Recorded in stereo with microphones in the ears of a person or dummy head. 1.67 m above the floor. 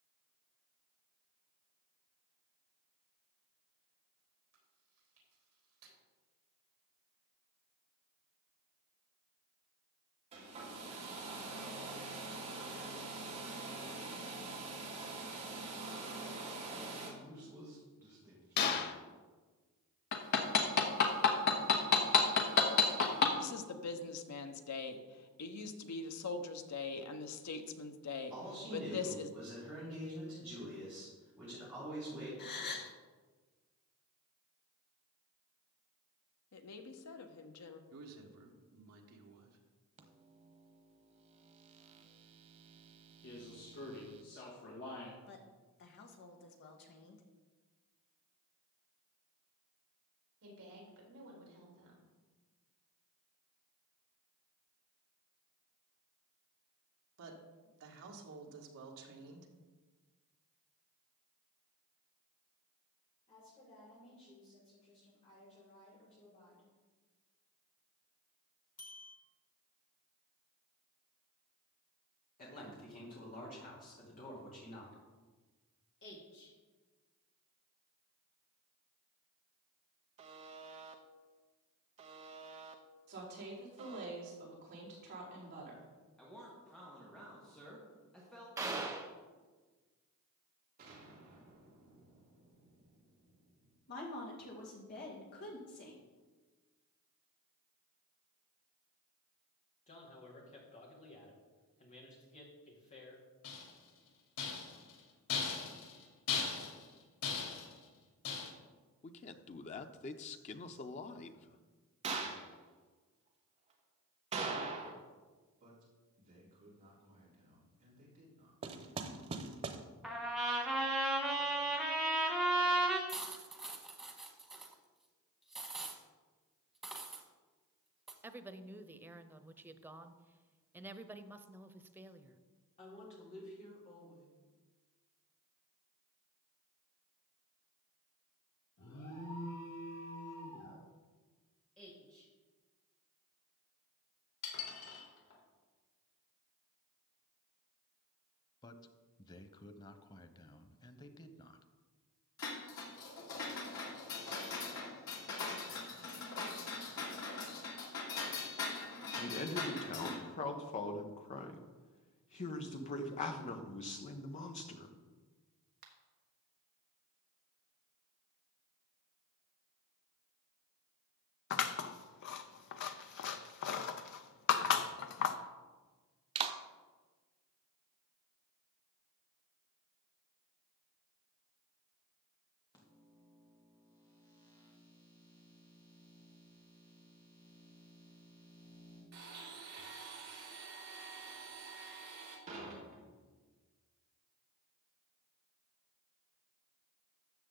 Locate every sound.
4.5 s chewing: 70° right (ahead or behind), 4 m
10.3 s a hair dryer: 25° right (ahead or behind), 1.6 m
17.2 s a man speaking: 10° right (ahead or behind), 2 m
18.6 s a gunshot: 55° left (ahead or behind), 1.3 m
20.1 s hammering: 45° left (ahead or behind), 1.1 m
23.4 s a woman speaking: 90° left, 1.1 m
28.3 s a man speaking: 5° right (ahead or behind), 4.5 m
32.4 s a gasp: 50° left (ahead or behind), 0.9 m
36.5 s a woman speaking: 80° left, 1.3 m
37.9 s a man speaking: 70° right (ahead or behind), 1.3 m
40.0 s a microwave: 30° right (ahead or behind), 0.9 m
43.2 s a man speaking: 55° left (ahead or behind), 2.5 m
45.3 s a woman speaking: 50° left (ahead or behind), 1.5 m
50.4 s a woman speaking: 65° right (ahead or behind), 4 m
57.2 s a woman speaking: 65° right (ahead or behind), 1.9 m
63.3 s a woman speaking: 35° left (ahead or behind), 5.5 m
68.8 s a bell: 40° left (ahead or behind), 1.0 m
72.4 s a man speaking: 40° left (ahead or behind), 2.5 m
76.0 s a woman speaking: 60° left (ahead or behind), 3 m
80.2 s a buzzer: 30° right (ahead or behind), 0.6 m
83.1 s a woman speaking: 50° right (ahead or behind), 4.5 m
86.2 s a man speaking: 5° left (ahead or behind), 1.7 m
88.6 s a gunshot: 15° right (ahead or behind), 1.0 m
90.8 s an explosion: 40° right (ahead or behind), 3.5 m
93.9 s a woman speaking: 50° left (ahead or behind), 2.5 m
99.9 s a man speaking: 35° left (ahead or behind), 2.5 m
103.4 s a rattle: 75° left (ahead or behind), 3.5 m
109.0 s a man speaking: 35° left (ahead or behind), 0.7 m
112.0 s a gunshot: 30° right (ahead or behind), 1.4 m
115.6 s a man speaking: 35° right (ahead or behind), 4 m
118.6 s knocking: 30° right (ahead or behind), 0.7 m
120.0 s a trumpet: centre (ahead or behind), 1.0 m
123.1 s cutlery clinking: centre (ahead or behind), 1.0 m
128.2 s a woman speaking: 10° right (ahead or behind), 0.6 m
132.8 s a woman speaking: 30° left (ahead or behind), 3 m
138.8 s an alarm: 65° left (ahead or behind), 3 m
141.8 s a woman speaking: 5° left (ahead or behind), 5.5 m
144.4 s dishes clattering: 80° left, 3 m
148.6 s a man speaking: 25° left (ahead or behind), 0.8 m
152.4 s dishes clattering: 65° left (ahead or behind), 2.5 m
159.2 s a man speaking: 30° left (ahead or behind), 1.1 m
165.8 s a finger snap: 45° right (ahead or behind), 1.2 m
171.5 s scissors: 60° left (ahead or behind), 0.7 m
176.3 s a clap: 25° right (ahead or behind), 0.6 m
182.7 s a microwave: 20° left (ahead or behind), 2 m
189.1 s a blender: 55° right (ahead or behind), 2.5 m
192.5 s dishes clattering: 35° right (ahead or behind), 2.0 m